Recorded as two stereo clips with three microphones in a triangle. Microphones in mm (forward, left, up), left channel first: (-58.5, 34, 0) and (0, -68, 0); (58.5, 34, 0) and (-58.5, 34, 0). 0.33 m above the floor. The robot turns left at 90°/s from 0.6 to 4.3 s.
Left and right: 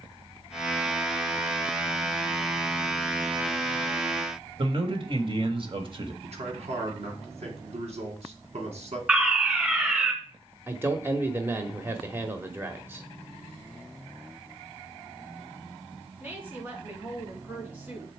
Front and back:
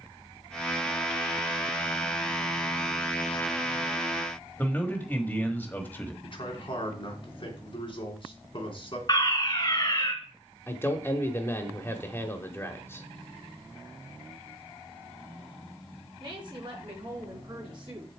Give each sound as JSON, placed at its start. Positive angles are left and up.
{"t": 4.6, "sound": "a man speaking", "azimuth_deg": -70, "distance_m": 1.4}
{"t": 6.2, "sound": "a man speaking", "azimuth_deg": -45, "distance_m": 3.5}
{"t": 9.1, "sound": "a fire alarm", "azimuth_deg": 5, "distance_m": 2.0}
{"t": 10.7, "sound": "a man speaking", "azimuth_deg": -25, "distance_m": 0.9}
{"t": 16.2, "sound": "a woman speaking", "azimuth_deg": -135, "distance_m": 3.5}